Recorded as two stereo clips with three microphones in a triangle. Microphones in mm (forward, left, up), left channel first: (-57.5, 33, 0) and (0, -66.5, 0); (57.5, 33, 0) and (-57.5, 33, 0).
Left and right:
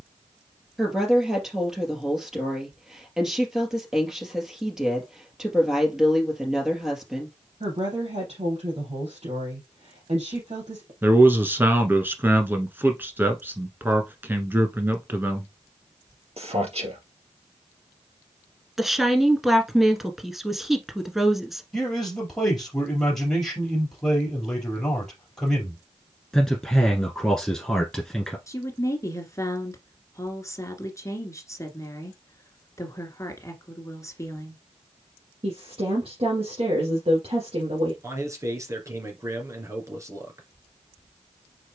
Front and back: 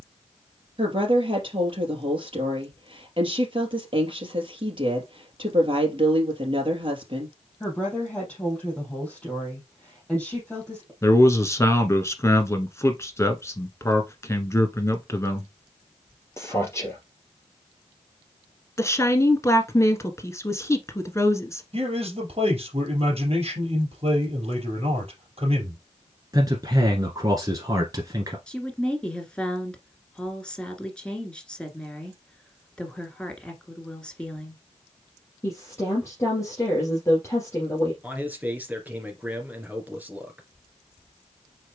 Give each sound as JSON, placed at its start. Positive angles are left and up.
{"t": 0.8, "sound": "a woman speaking", "azimuth_deg": -145, "distance_m": 2.5}
{"t": 7.6, "sound": "a woman speaking", "azimuth_deg": -80, "distance_m": 4.0}
{"t": 11.0, "sound": "a man speaking", "azimuth_deg": -15, "distance_m": 1.2}
{"t": 16.4, "sound": "a man speaking", "azimuth_deg": -60, "distance_m": 3.0}
{"t": 18.8, "sound": "a woman speaking", "azimuth_deg": 25, "distance_m": 1.2}
{"t": 21.7, "sound": "a man speaking", "azimuth_deg": -155, "distance_m": 3.0}
{"t": 26.3, "sound": "a man speaking", "azimuth_deg": -160, "distance_m": 1.3}
{"t": 28.5, "sound": "a woman speaking", "azimuth_deg": 80, "distance_m": 1.7}
{"t": 35.4, "sound": "a woman speaking", "azimuth_deg": -60, "distance_m": 2.5}
{"t": 38.0, "sound": "a man speaking", "azimuth_deg": -110, "distance_m": 2.5}